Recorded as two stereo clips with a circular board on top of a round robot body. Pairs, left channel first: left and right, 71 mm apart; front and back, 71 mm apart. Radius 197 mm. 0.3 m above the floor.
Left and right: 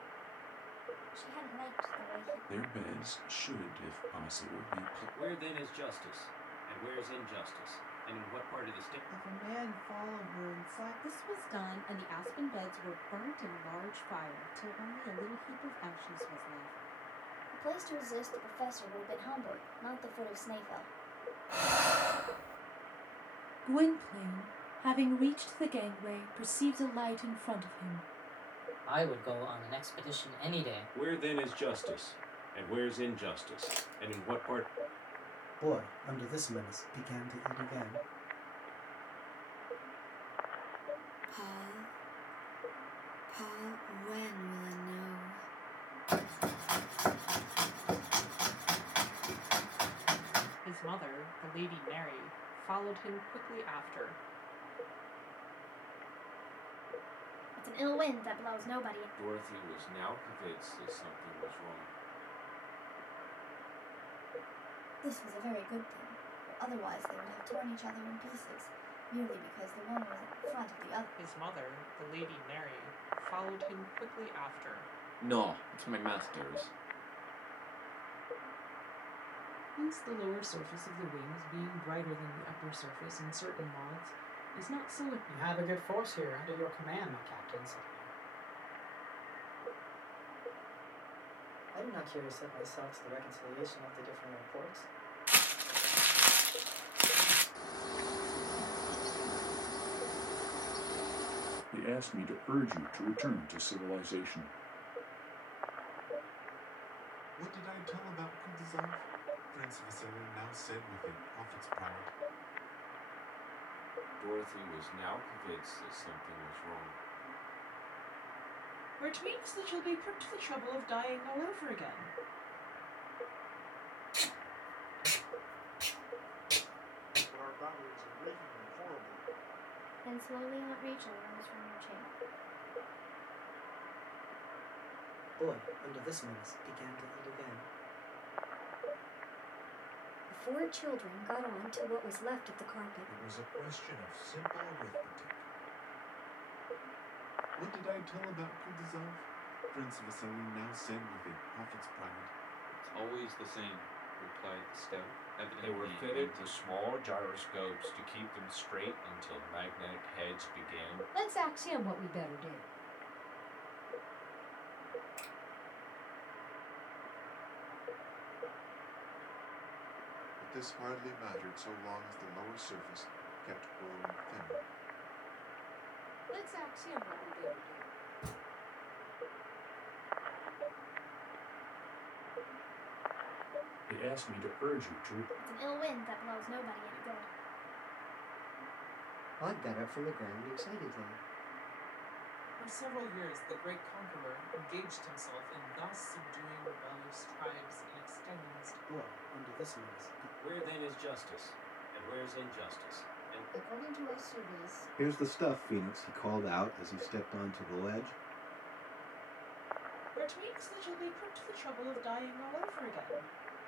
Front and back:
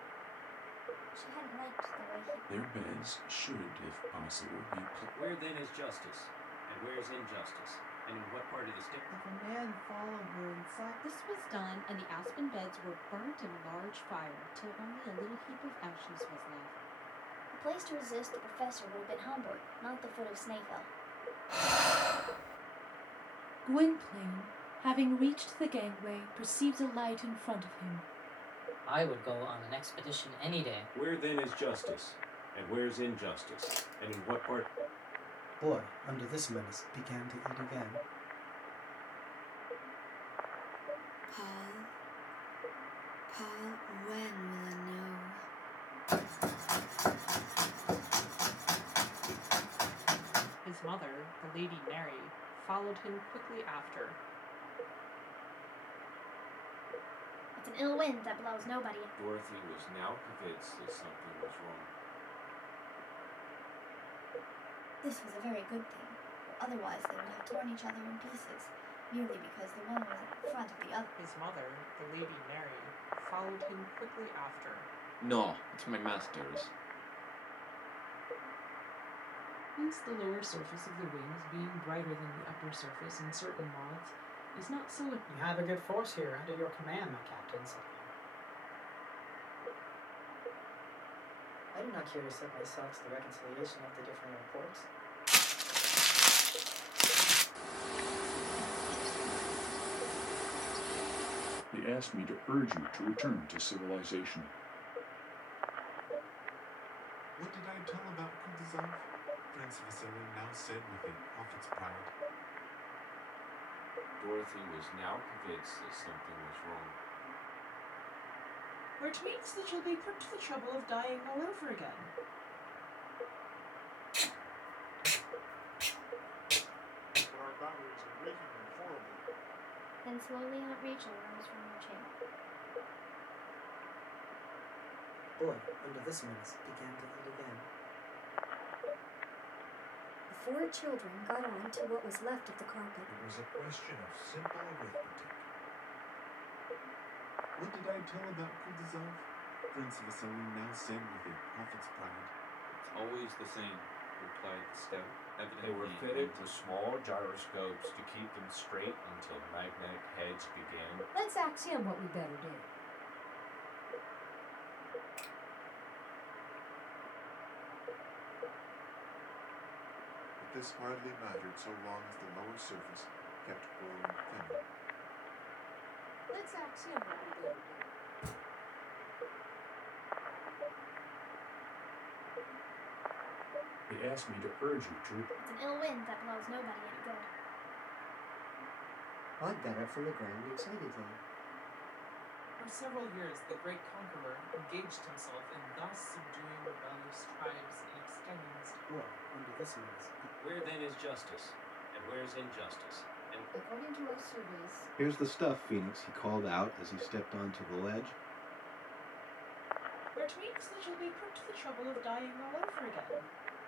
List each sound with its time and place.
1.1 s a woman speaking: 145° right, 1.6 m; by 2.4 s 115° left, 1.2 m
2.5 s a man speaking: 145° left, 1.2 m
5.2 s a man speaking: 150° right, 2.0 m
9.1 s a woman speaking: 125° right, 1.3 m
11.0 s a woman speaking: 70° left, 1.1 m
17.5 s a woman speaking: 105° left, 1.2 m
21.5 s breathing: 110° right, 1.1 m
23.7 s a woman speaking: 125° right, 1.0 m
28.9 s a man speaking: 110° right, 1.9 m
30.9 s a man speaking: 5° right, 1.1 m
33.6 s crumpling: 35° right, 0.9 m
35.6 s a man speaking: 95° left, 1.3 m
41.3 s a woman speaking: 60° right, 1.4 m
46.1 s chopping: 25° right, 1.5 m
50.6 s a woman speaking: 50° left, 0.9 m
57.6 s a woman speaking: 120° right, 1.1 m
59.2 s a man speaking: 145° right, 2 m
65.0 s a woman speaking: 80° right, 1.8 m
71.2 s a woman speaking: 170° right, 1.0 m
75.2 s a man speaking: 60° right, 0.9 m
79.8 s a woman speaking: 70° right, 1.4 m
85.3 s a man speaking: 80° right, 1.8 m
91.7 s a man speaking: 95° right, 2.0 m
95.3 s crumpling: 105° right, 0.7 m
97.5 s a bird: 90° left, 0.6 m
101.7 s a man speaking: 65° right, 0.9 m
107.4 s a man speaking: 85° right, 2.0 m
114.2 s a man speaking: 105° right, 1.7 m
119.0 s a woman speaking: 150° right, 1.9 m
124.1 s tape being pulled: 95° right, 1.7 m
127.3 s a man speaking: 85° right, 1.3 m
130.1 s a woman speaking: 125° right, 0.9 m
135.4 s a man speaking: 20° right, 1.3 m
140.3 s a woman speaking: 160° right, 1.1 m
143.1 s a man speaking: 125° right, 1.7 m
147.6 s a man speaking: 160° right, 1.7 m
152.7 s a man speaking: 150° right, 1.2 m
155.6 s a man speaking: 10° right, 1.5 m
161.1 s a woman speaking: 25° left, 1.0 m
165.2 s a finger snap: 95° right, 1.7 m
170.4 s a man speaking: 160° right, 1.0 m
176.3 s a woman speaking: 15° right, 1.3 m
178.2 s a thud: 125° right, 1.2 m
183.9 s a man speaking: 140° right, 1.6 m
185.4 s a woman speaking: 140° left, 1.1 m
189.4 s a man speaking: 160° right, 1.2 m
192.6 s a woman speaking: 125° right, 1.9 m
198.9 s a man speaking: 10° left, 1.6 m
200.4 s a man speaking: 85° right, 2.0 m
203.5 s a woman speaking: 120° right, 1.3 m
205.0 s a man speaking: 70° left, 1.1 m
210.2 s a woman speaking: 110° right, 1.7 m